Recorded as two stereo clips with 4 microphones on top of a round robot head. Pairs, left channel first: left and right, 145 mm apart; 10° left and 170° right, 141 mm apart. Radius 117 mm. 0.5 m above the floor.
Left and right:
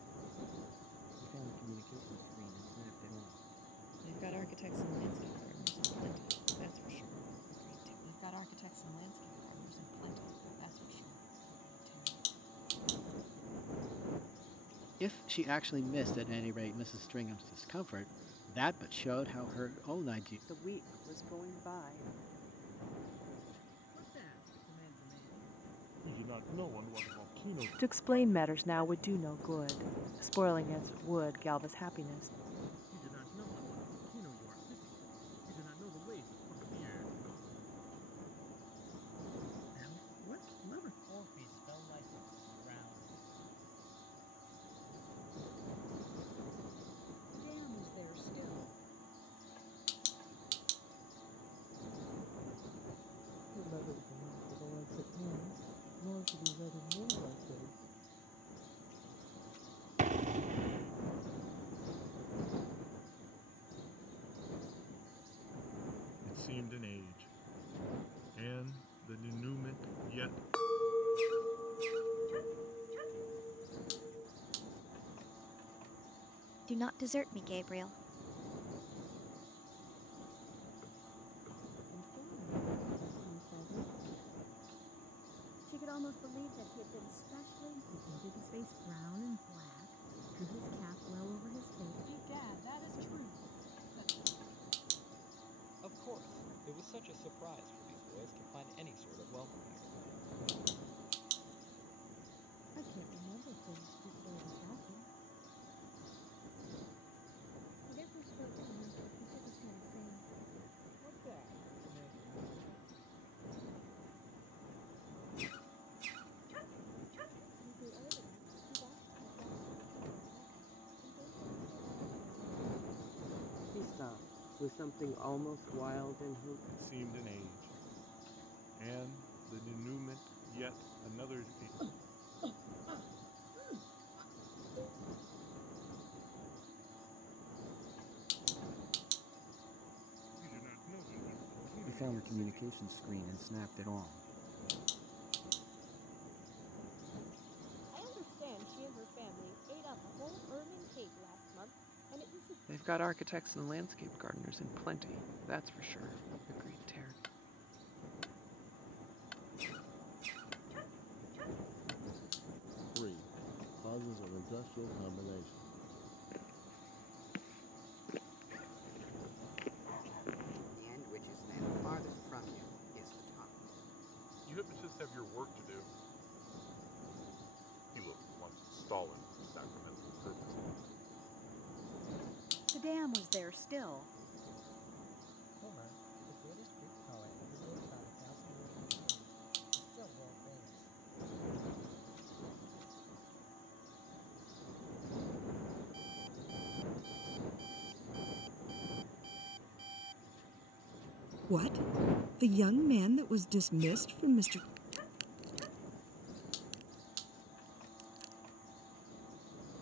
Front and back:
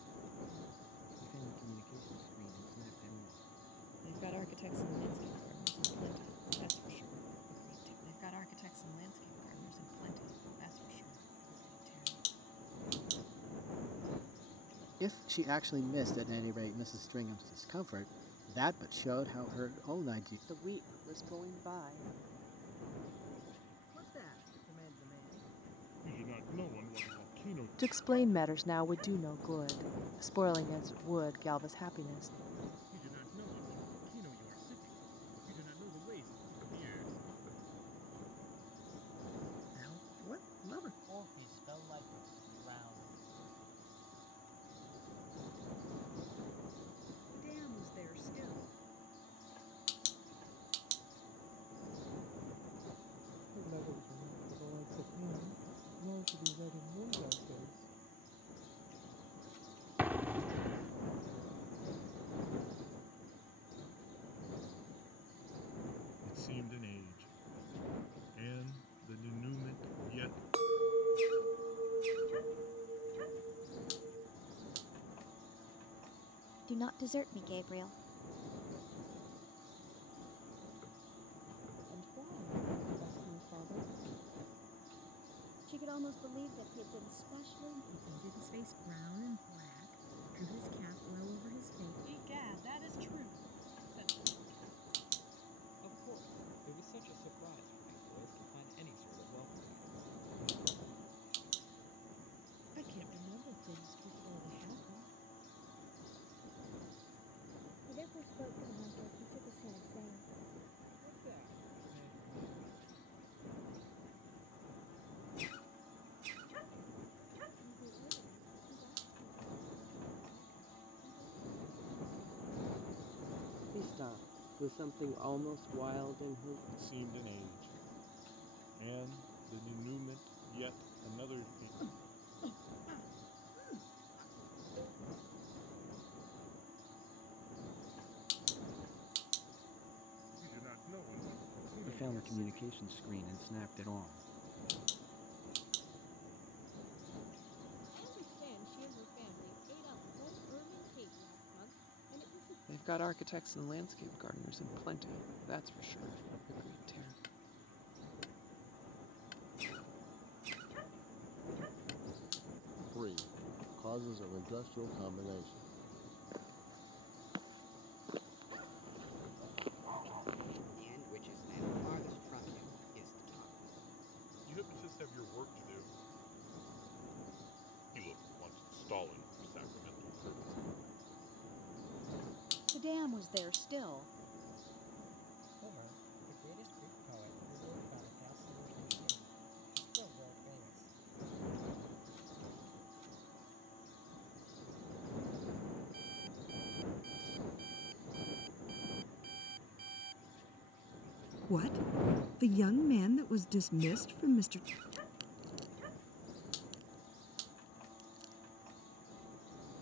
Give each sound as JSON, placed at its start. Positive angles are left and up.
{"t": 1.2, "sound": "a man speaking", "azimuth_deg": -15}
{"t": 4.0, "sound": "a woman speaking", "azimuth_deg": 55}
{"t": 8.0, "sound": "a woman speaking", "azimuth_deg": 40}
{"t": 15.0, "sound": "a man speaking", "azimuth_deg": 165}
{"t": 20.5, "sound": "a woman speaking", "azimuth_deg": 150}
{"t": 23.9, "sound": "a man speaking", "azimuth_deg": 80}
{"t": 26.0, "sound": "a man speaking", "azimuth_deg": -30}
{"t": 27.8, "sound": "a woman speaking", "azimuth_deg": 30}
{"t": 32.9, "sound": "a man speaking", "azimuth_deg": 170}
{"t": 39.8, "sound": "a man speaking", "azimuth_deg": 80}
{"t": 41.1, "sound": "a man speaking", "azimuth_deg": 135}
{"t": 47.3, "sound": "a woman speaking", "azimuth_deg": 35}
{"t": 53.5, "sound": "a woman speaking", "azimuth_deg": 160}
{"t": 60.0, "sound": "an explosion", "azimuth_deg": -95}
{"t": 66.2, "sound": "a man speaking", "azimuth_deg": 10}
{"t": 70.5, "sound": "a clink", "azimuth_deg": 170}
{"t": 76.7, "sound": "a woman speaking", "azimuth_deg": 0}
{"t": 81.9, "sound": "a woman speaking", "azimuth_deg": 140}
{"t": 85.7, "sound": "a woman speaking", "azimuth_deg": 160}
{"t": 87.9, "sound": "a woman speaking", "azimuth_deg": -170}
{"t": 92.0, "sound": "a woman speaking", "azimuth_deg": 155}
{"t": 95.8, "sound": "a man speaking", "azimuth_deg": -5}
{"t": 102.8, "sound": "a woman speaking", "azimuth_deg": 165}
{"t": 107.9, "sound": "a woman speaking", "azimuth_deg": 85}
{"t": 111.0, "sound": "a man speaking", "azimuth_deg": -175}
{"t": 117.6, "sound": "a woman speaking", "azimuth_deg": -20}
{"t": 123.7, "sound": "a woman speaking", "azimuth_deg": 155}
{"t": 126.7, "sound": "a man speaking", "azimuth_deg": -155}
{"t": 131.8, "sound": "a shout", "azimuth_deg": -35}
{"t": 134.8, "sound": "a cowbell", "azimuth_deg": -160}
{"t": 140.4, "sound": "a man speaking", "azimuth_deg": 125}
{"t": 141.9, "sound": "a man speaking", "azimuth_deg": -55}
{"t": 147.9, "sound": "a woman speaking", "azimuth_deg": -15}
{"t": 152.7, "sound": "a woman speaking", "azimuth_deg": -15}
{"t": 157.2, "sound": "a clunk", "azimuth_deg": 5}
{"t": 162.9, "sound": "a man speaking", "azimuth_deg": 135}
{"t": 166.3, "sound": "footsteps", "azimuth_deg": 125}
{"t": 170.8, "sound": "a man speaking", "azimuth_deg": 25}
{"t": 174.5, "sound": "a man speaking", "azimuth_deg": 10}
{"t": 177.9, "sound": "a man speaking", "azimuth_deg": 25}
{"t": 182.7, "sound": "a woman speaking", "azimuth_deg": -155}
{"t": 185.6, "sound": "a man speaking", "azimuth_deg": 155}
{"t": 195.9, "sound": "an alarm clock", "azimuth_deg": -155}
{"t": 201.5, "sound": "a woman speaking", "azimuth_deg": -45}
{"t": 204.8, "sound": "a crack", "azimuth_deg": -105}